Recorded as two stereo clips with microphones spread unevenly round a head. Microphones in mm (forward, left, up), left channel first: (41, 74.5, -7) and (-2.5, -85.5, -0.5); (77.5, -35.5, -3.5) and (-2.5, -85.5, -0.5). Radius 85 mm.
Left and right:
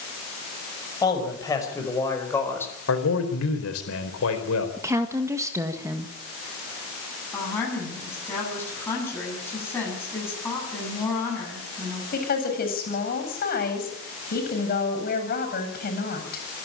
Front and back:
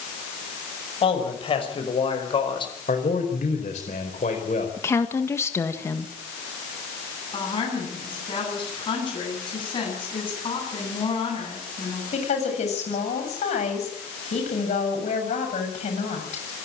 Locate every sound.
1.0 s a man speaking: 5° left, 6.5 m; by 2.7 s 5° right, 4.5 m
2.9 s a man speaking: 75° left, 4.5 m
4.8 s a woman speaking: 30° right, 1.7 m
7.3 s a woman speaking: 5° right, 9 m
12.1 s a woman speaking: 35° left, 7.5 m